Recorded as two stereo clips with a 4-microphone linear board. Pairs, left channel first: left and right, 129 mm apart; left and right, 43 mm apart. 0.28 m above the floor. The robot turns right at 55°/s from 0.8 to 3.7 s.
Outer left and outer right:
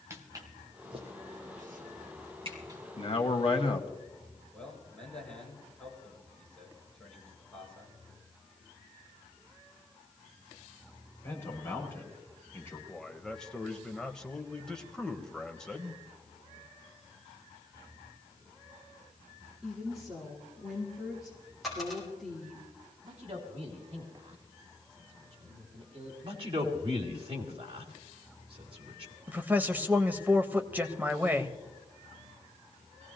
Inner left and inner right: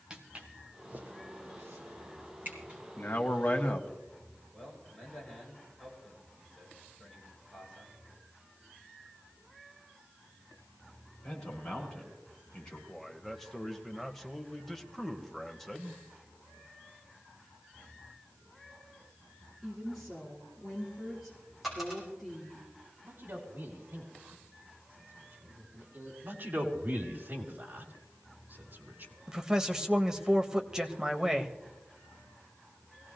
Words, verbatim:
Now we're right up. Well, lend a hand, help them, he said, turning to Mikasa. Phantom Mountain? Why, that story's been absolutely disproved, Rancid. Even so, Winford's bold deed... But you don't really think that. But you don't really think that, said Sir Richard. The Professor swung his four-foot jet my way.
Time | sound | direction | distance
0.1 | footsteps | 20° right (ahead or behind) | 1.6 m
3.0 | a man speaking | 80° left | 1.4 m
4.5 | a man speaking | 5° left (ahead or behind) | 9.5 m
11.2 | a man speaking | 20° left (ahead or behind) | 6.5 m
12.9 | a man speaking | 5° left (ahead or behind) | 1.0 m
19.6 | a woman speaking | centre (ahead or behind) | 5 m
21.6 | a dropped coin | centre (ahead or behind) | 5.5 m
23.0 | a man speaking | 55° right (ahead or behind) | 2.5 m
26.2 | a man speaking | 45° right (ahead or behind) | 2.5 m
29.3 | a man speaking | 15° right (ahead or behind) | 0.9 m